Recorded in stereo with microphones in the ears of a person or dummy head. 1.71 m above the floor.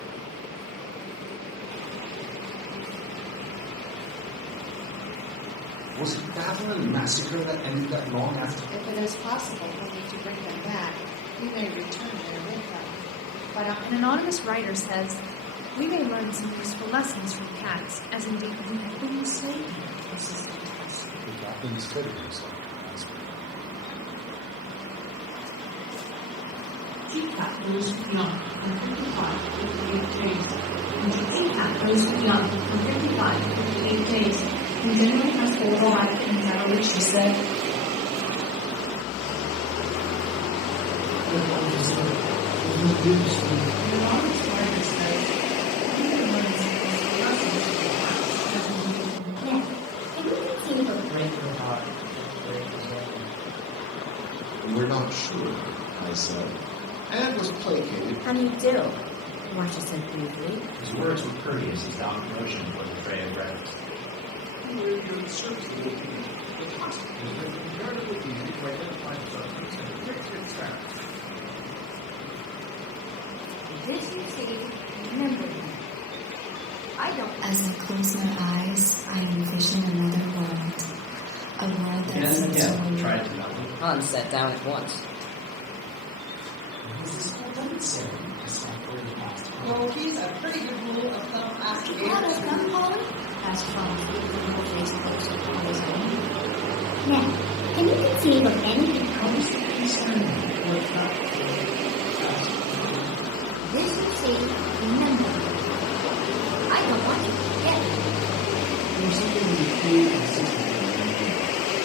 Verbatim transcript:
Was it definitely massacre that ended that long after? If it is possible for me to bring them back, we may return there with them. But an anonymous writer says, we may learn some useful lessons from cats, as indeed we couldn't say insisted us. The goblins could have been something. Teacup goes to beyond from fifty-five to fifty-eight days. And Teacup goes to beyond from fifty-five to fifty-eight days. And generally has oral life and generally, she said. The anonymous writer says, we can learn some useful lessons from the past, as indeed. Yeah, and we can see what break your heart. We're not sure, I said. And was placated. How do you do? Marcia said briefly. His words were courteous as Don motion for the tray of bread. We're good service to the people. The hospital has been comparatively easy to identify substance and predict its status. This you see, remember me. I don't. As I close my eyes, I envision another world. A world that's yeah, yeah, tried to know. Hans sat down at once. Well, he's a pretty good rule of thumb after you. What is that, Polly? Asked Franz, with her face closer to his own. Now, can you conceive of anything else concerning what's not this you see, remember. I don't want you to forget. There's something in the food and system.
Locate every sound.
6.0 s a man speaking: 20° right (ahead or behind), 1.1 m
8.7 s a woman speaking: 20° left (ahead or behind), 0.8 m
13.8 s a woman speaking: 65° left (ahead or behind), 0.5 m
18.6 s a woman speaking: 20° right (ahead or behind), 0.6 m
21.3 s a man speaking: 25° right (ahead or behind), 0.5 m
27.1 s a woman speaking: 75° right (ahead or behind), 0.9 m
31.3 s a woman speaking: 20° left (ahead or behind), 2 m
35.8 s a woman speaking: 55° left (ahead or behind), 1.7 m
41.3 s a man speaking: 15° right (ahead or behind), 2 m
43.8 s a woman speaking: 50° left (ahead or behind), 1.1 m
49.4 s a woman speaking: 25° right (ahead or behind), 1.8 m
51.1 s a man speaking: 25° right (ahead or behind), 1.2 m
54.6 s a man speaking: 55° left (ahead or behind), 1.0 m
58.2 s a woman speaking: 65° left (ahead or behind), 0.6 m
60.8 s a man speaking: 20° right (ahead or behind), 1.3 m
64.6 s a man speaking: 60° left (ahead or behind), 1.1 m
67.2 s a man speaking: centre (ahead or behind), 0.6 m
73.6 s a woman speaking: 15° left (ahead or behind), 0.6 m
77.4 s a woman speaking: 20° right (ahead or behind), 0.7 m
82.0 s a man speaking: 5° left (ahead or behind), 2 m
83.8 s a man speaking: 30° left (ahead or behind), 0.5 m
86.8 s a woman speaking: 20° right (ahead or behind), 1.9 m
89.6 s a woman speaking: 50° right (ahead or behind), 1.1 m
91.7 s a woman speaking: 60° left (ahead or behind), 0.9 m
97.0 s a woman speaking: 40° left (ahead or behind), 1.0 m
99.1 s a man speaking: 25° left (ahead or behind), 2.5 m
100.6 s a woman speaking: 60° left (ahead or behind), 1.7 m
103.5 s a woman speaking: 45° right (ahead or behind), 0.5 m
109.0 s a man speaking: 25° left (ahead or behind), 0.5 m